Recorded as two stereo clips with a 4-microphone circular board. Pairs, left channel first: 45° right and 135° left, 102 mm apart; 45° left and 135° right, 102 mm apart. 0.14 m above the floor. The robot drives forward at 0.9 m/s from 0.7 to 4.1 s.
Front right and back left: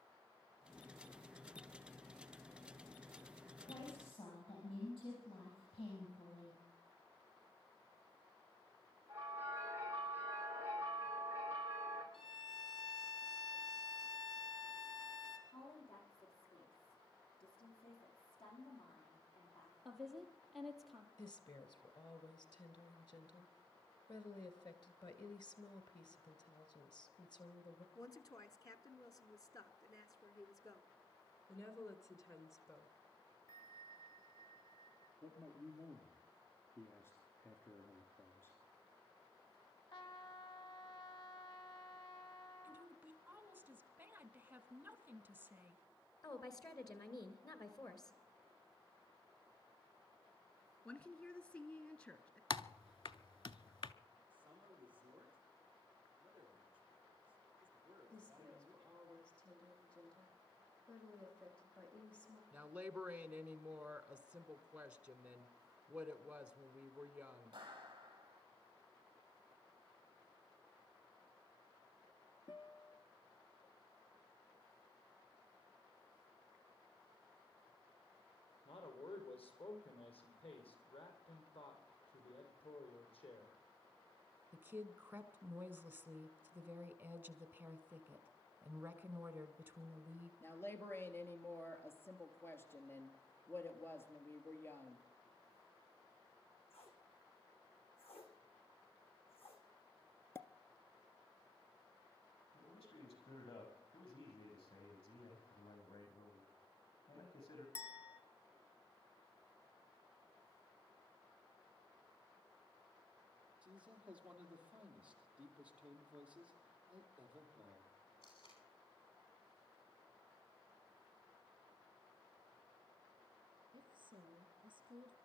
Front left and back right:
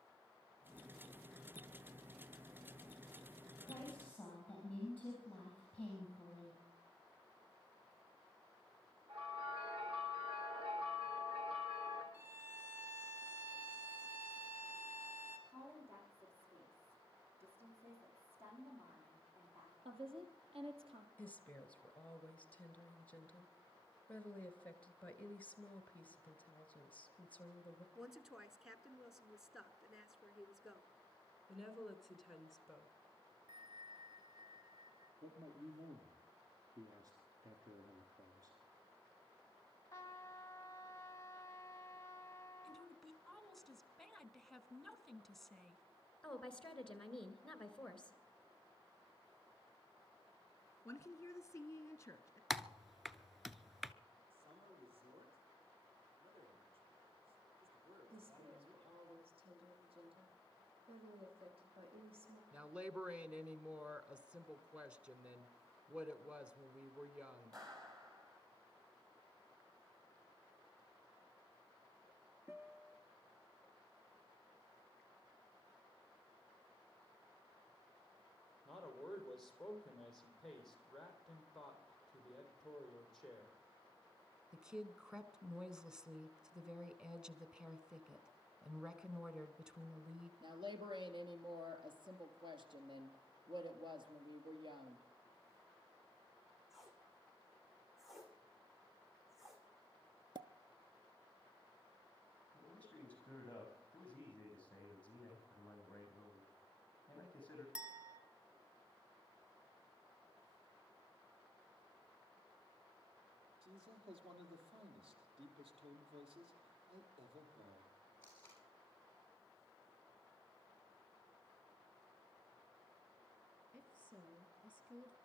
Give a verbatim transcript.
Christ saw that men took life painfully. Calling depths of space, distances that stun the mind and baffle. A visit and its conquest. His spirits were always tender and gentle, readily affected by any small piece of intelligence concerning the work. Once or twice, Captain Wilson was stopped and asked where he was going. Benevolent Lieutenant spoke. What might you want? He asked after a long pause. And it would be almost as bad to have nothing to say. Oh, by stratagem, I mean, not by force. One can hear the singing in church. Summer resort? His spirits were always tender and gentle, readily affected by any small. Now, labor ain't any more a simple question than what it was when we were young. Not a word was spoken as he paced, wrapped in thought, to the editorial chair. The kid crept noiselessly to the very edge of the pear thicket and reconnoitered between the leaves. Now, labor ain't any more a simple question than what it was when we were young. The streets cleared up. It was easy to say that Zia was on the right road, and I considered. Ziza has one of the finest, deepest toned voices I've ever heard. If so, this could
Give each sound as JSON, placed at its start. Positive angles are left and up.
{"t": 3.6, "sound": "a woman speaking", "azimuth_deg": -25, "distance_m": 6.0}
{"t": 9.1, "sound": "a bell", "azimuth_deg": -160, "distance_m": 7.5}
{"t": 12.1, "sound": "a violin", "azimuth_deg": -65, "distance_m": 3.0}
{"t": 15.5, "sound": "a woman speaking", "azimuth_deg": -65, "distance_m": 7.0}
{"t": 19.9, "sound": "a woman speaking", "azimuth_deg": -135, "distance_m": 3.0}
{"t": 21.2, "sound": "a woman speaking", "azimuth_deg": -25, "distance_m": 2.0}
{"t": 27.9, "sound": "a woman speaking", "azimuth_deg": -50, "distance_m": 1.3}
{"t": 31.5, "sound": "a woman speaking", "azimuth_deg": -45, "distance_m": 1.7}
{"t": 33.5, "sound": "a bell", "azimuth_deg": -95, "distance_m": 0.6}
{"t": 35.2, "sound": "a man speaking", "azimuth_deg": -100, "distance_m": 1.7}
{"t": 39.9, "sound": "a trumpet", "azimuth_deg": -15, "distance_m": 2.0}
{"t": 42.6, "sound": "a woman speaking", "azimuth_deg": 130, "distance_m": 1.0}
{"t": 46.2, "sound": "a woman speaking", "azimuth_deg": -30, "distance_m": 1.8}
{"t": 50.9, "sound": "a woman speaking", "azimuth_deg": 20, "distance_m": 1.5}
{"t": 52.5, "sound": "typing on a keyboard", "azimuth_deg": -45, "distance_m": 0.6}
{"t": 54.3, "sound": "a man speaking", "azimuth_deg": -150, "distance_m": 7.0}
{"t": 58.1, "sound": "a woman speaking", "azimuth_deg": -125, "distance_m": 6.5}
{"t": 62.5, "sound": "a woman speaking", "azimuth_deg": 180, "distance_m": 1.0}
{"t": 67.5, "sound": "a clap", "azimuth_deg": 180, "distance_m": 4.5}
{"t": 72.5, "sound": "a guitar", "azimuth_deg": -70, "distance_m": 1.2}
{"t": 78.7, "sound": "a man speaking", "azimuth_deg": -45, "distance_m": 4.5}
{"t": 84.5, "sound": "a woman speaking", "azimuth_deg": 155, "distance_m": 1.1}
{"t": 90.4, "sound": "a woman speaking", "azimuth_deg": -110, "distance_m": 2.5}
{"t": 96.7, "sound": "tape being pulled", "azimuth_deg": -45, "distance_m": 3.5}
{"t": 100.3, "sound": "a pop", "azimuth_deg": -105, "distance_m": 0.5}
{"t": 102.5, "sound": "a man speaking", "azimuth_deg": -30, "distance_m": 6.0}
{"t": 107.8, "sound": "a clink", "azimuth_deg": -65, "distance_m": 1.2}
{"t": 113.6, "sound": "a man speaking", "azimuth_deg": -150, "distance_m": 3.5}
{"t": 118.2, "sound": "tape being pulled", "azimuth_deg": -25, "distance_m": 10.0}
{"t": 123.7, "sound": "a woman speaking", "azimuth_deg": 160, "distance_m": 3.0}